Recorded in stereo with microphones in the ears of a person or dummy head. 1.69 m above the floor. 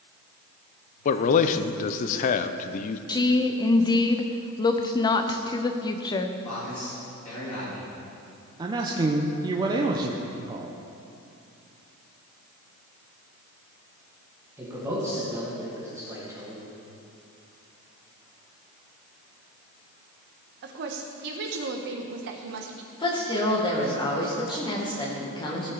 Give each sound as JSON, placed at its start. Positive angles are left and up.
{"t": 1.1, "sound": "a man speaking", "side_deg": 50, "distance_m": 0.6}
{"t": 3.1, "sound": "a woman speaking", "side_deg": 20, "distance_m": 0.6}
{"t": 6.4, "sound": "a man speaking", "side_deg": 35, "distance_m": 3.5}
{"t": 8.6, "sound": "a man speaking", "side_deg": -20, "distance_m": 0.8}
{"t": 14.6, "sound": "a man speaking", "side_deg": -20, "distance_m": 2.0}
{"t": 20.6, "sound": "a woman speaking", "side_deg": -60, "distance_m": 1.1}
{"t": 23.0, "sound": "a woman speaking", "side_deg": 20, "distance_m": 1.7}